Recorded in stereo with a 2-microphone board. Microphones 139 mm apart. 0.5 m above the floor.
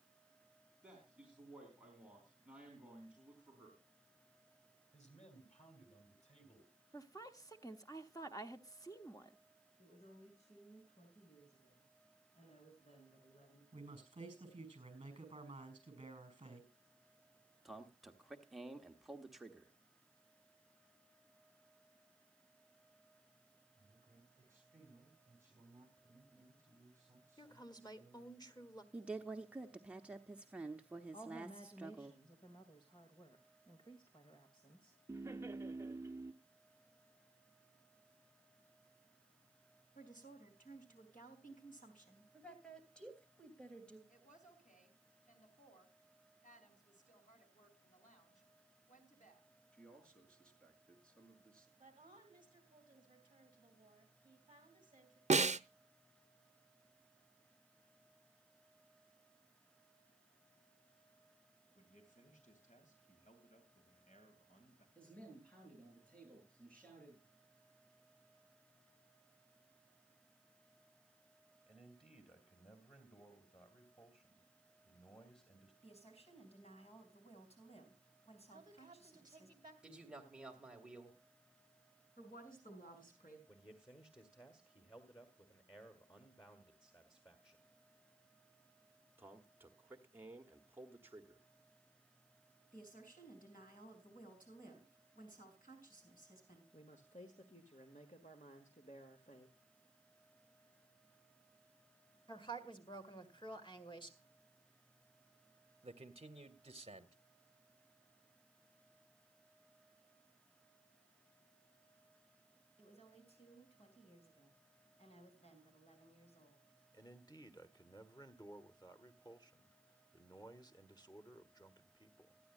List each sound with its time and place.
0.8 s a man speaking: 10° right (ahead or behind), 4 m
4.9 s a man speaking: 55° left (ahead or behind), 4 m
6.9 s a woman speaking: 25° left (ahead or behind), 1.0 m
9.8 s a woman speaking: 55° left (ahead or behind), 5 m
13.7 s a man speaking: 40° right (ahead or behind), 5.5 m
17.6 s a man speaking: centre (ahead or behind), 1.3 m
23.8 s a man speaking: 20° right (ahead or behind), 4 m
27.4 s a woman speaking: 30° left (ahead or behind), 1.4 m
28.9 s a woman speaking: 10° right (ahead or behind), 0.9 m
31.1 s a woman speaking: 35° left (ahead or behind), 1.8 m
35.1 s laughter: 20° right (ahead or behind), 0.7 m
40.0 s a woman speaking: 70° left (ahead or behind), 4 m
42.3 s a woman speaking: 5° left (ahead or behind), 3.5 m
44.1 s a woman speaking: 65° left (ahead or behind), 4 m
49.7 s a man speaking: 5° left (ahead or behind), 5 m
51.8 s a woman speaking: 40° right (ahead or behind), 3 m
55.3 s a snare drum: 55° right (ahead or behind), 0.6 m
61.8 s a man speaking: 65° left (ahead or behind), 3 m
65.0 s a man speaking: 10° left (ahead or behind), 9.5 m
71.7 s a man speaking: 40° left (ahead or behind), 2.5 m
75.8 s a woman speaking: 45° left (ahead or behind), 4.5 m
78.5 s a woman speaking: 30° right (ahead or behind), 3 m
79.8 s a man speaking: 5° right (ahead or behind), 2.5 m
82.2 s a woman speaking: 80° left, 6.5 m
83.5 s a man speaking: 35° left (ahead or behind), 1.8 m
89.2 s a man speaking: 15° right (ahead or behind), 1.3 m
92.7 s a woman speaking: 75° left (ahead or behind), 6 m
96.7 s a man speaking: 60° left (ahead or behind), 1.6 m
102.3 s a woman speaking: 35° left (ahead or behind), 2 m
105.8 s a man speaking: 45° right (ahead or behind), 1.3 m
112.8 s a woman speaking: 45° left (ahead or behind), 4 m
116.9 s a man speaking: 30° left (ahead or behind), 1.2 m